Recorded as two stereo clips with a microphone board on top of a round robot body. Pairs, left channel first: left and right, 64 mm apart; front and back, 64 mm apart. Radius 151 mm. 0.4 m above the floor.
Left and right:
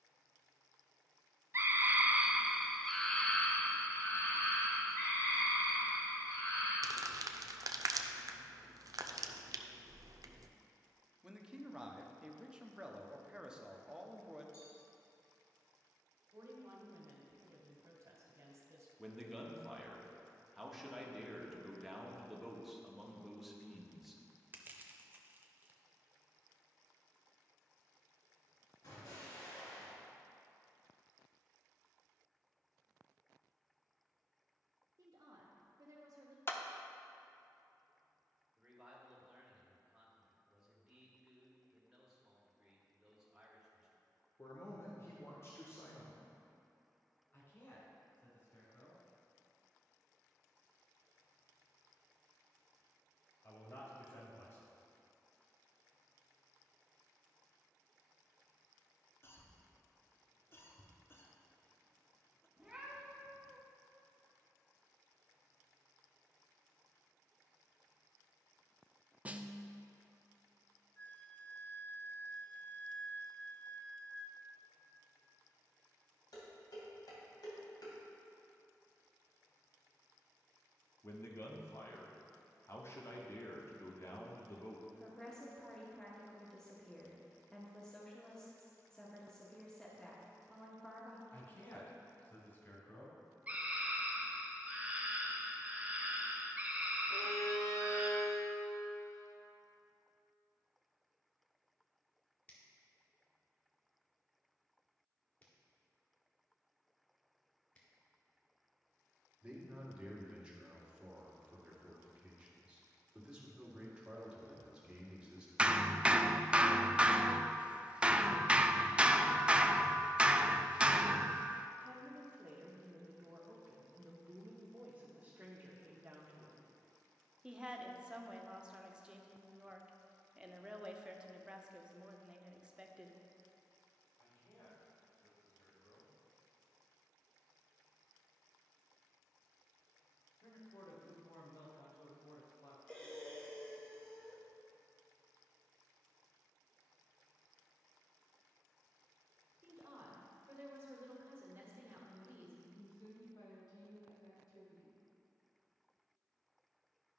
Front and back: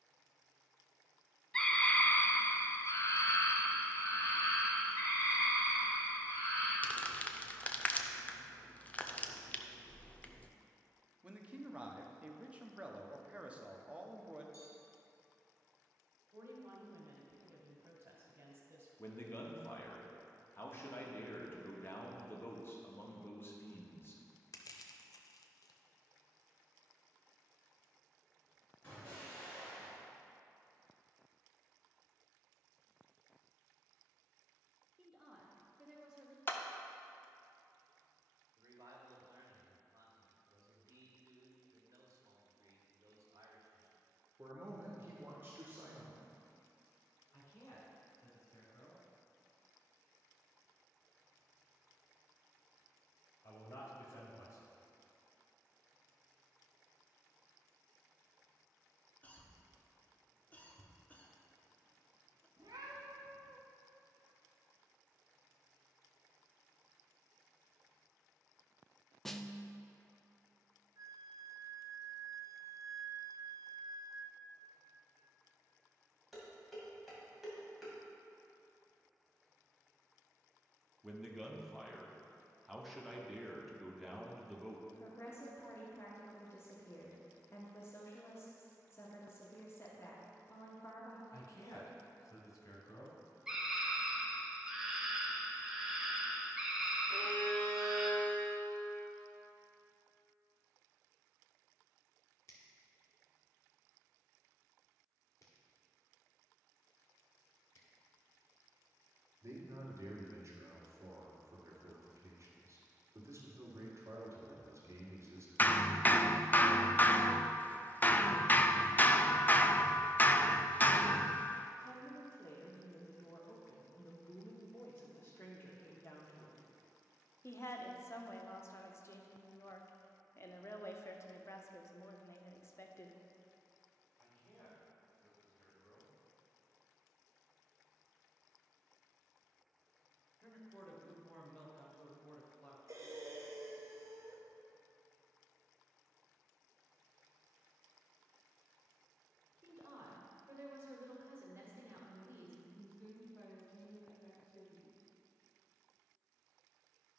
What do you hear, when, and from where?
1.5 s a scream: 70° right, 1.0 m; by 6.7 s 45° left, 3 m
6.8 s crumpling: 65° right, 0.6 m
11.2 s a man speaking: 150° right, 1.1 m
14.5 s a cowbell: 45° left, 2 m
16.3 s a woman speaking: 130° right, 1.8 m
19.0 s a man speaking: 5° right, 1.5 m
24.5 s crushing: 30° right, 0.6 m
28.8 s an explosion: 65° left, 3 m
35.0 s a woman speaking: 100° right, 1.3 m
36.5 s a clap: 45° left, 0.8 m
38.6 s a man speaking: 170° right, 1.9 m
44.4 s a man speaking: 130° left, 1.3 m
47.3 s a man speaking: 35° left, 3 m
53.4 s a man speaking: 45° left, 2 m
59.2 s a cough: 55° left, 1.4 m
62.6 s a cat meowing: 175° right, 1.9 m
69.2 s a snare drum: 80° right, 0.8 m
71.0 s a flute: 155° left, 0.7 m
76.3 s dishes clattering: 90° left, 2.5 m
81.0 s a man speaking: 90° left, 1.5 m
84.9 s a woman speaking: 15° left, 1.5 m
91.3 s a man speaking: 30° left, 2.5 m
93.5 s a scream: 110° right, 1.5 m
97.1 s a violin: 65° left, 1.2 m
102.5 s a finger snap: 30° left, 1.9 m
109.4 s a man speaking: 165° right, 2 m
115.6 s hammering: 35° right, 0.5 m
121.8 s a woman speaking: 40° right, 1.3 m
127.4 s a woman speaking: 20° right, 1.0 m
134.2 s a man speaking: 60° left, 3 m
140.4 s a man speaking: 70° left, 2 m
142.9 s breathing: 160° left, 2.0 m
149.6 s a woman speaking: 135° right, 1.9 m
152.8 s a woman speaking: 70° left, 3 m